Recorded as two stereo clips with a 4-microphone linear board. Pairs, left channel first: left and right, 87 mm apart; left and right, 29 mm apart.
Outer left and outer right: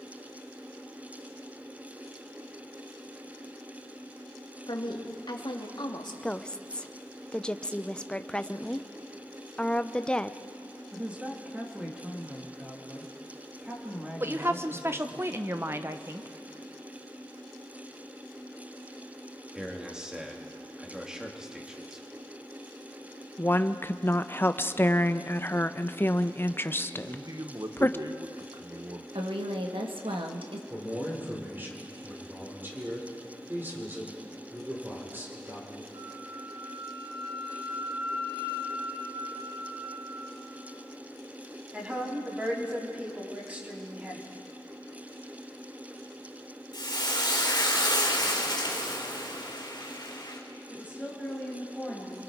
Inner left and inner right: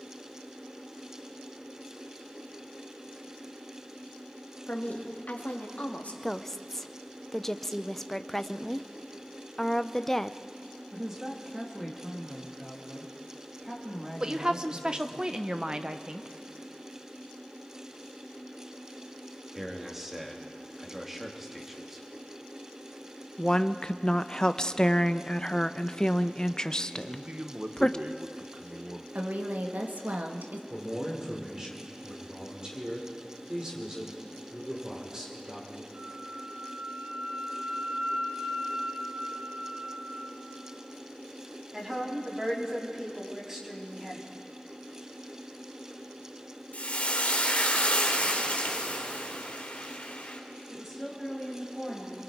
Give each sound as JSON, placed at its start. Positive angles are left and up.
{"t": 4.7, "sound": "a woman speaking", "side_deg": 60, "distance_m": 2.0}
{"t": 6.2, "sound": "a woman speaking", "side_deg": 10, "distance_m": 0.6}
{"t": 10.9, "sound": "a woman speaking", "side_deg": -15, "distance_m": 2.0}
{"t": 14.2, "sound": "a woman speaking", "side_deg": -30, "distance_m": 0.9}
{"t": 19.6, "sound": "a man speaking", "side_deg": -10, "distance_m": 2.0}
{"t": 23.4, "sound": "a woman speaking", "side_deg": 25, "distance_m": 0.7}
{"t": 27.0, "sound": "a man speaking", "side_deg": -45, "distance_m": 1.0}
{"t": 29.1, "sound": "a woman speaking", "side_deg": -80, "distance_m": 1.7}
{"t": 30.7, "sound": "a man speaking", "side_deg": -25, "distance_m": 4.5}
{"t": 35.9, "sound": "a flute", "side_deg": -60, "distance_m": 4.5}
{"t": 41.7, "sound": "a woman speaking", "side_deg": -20, "distance_m": 4.0}
{"t": 46.7, "sound": "frying", "side_deg": 55, "distance_m": 3.5}
{"t": 50.7, "sound": "a woman speaking", "side_deg": -15, "distance_m": 6.5}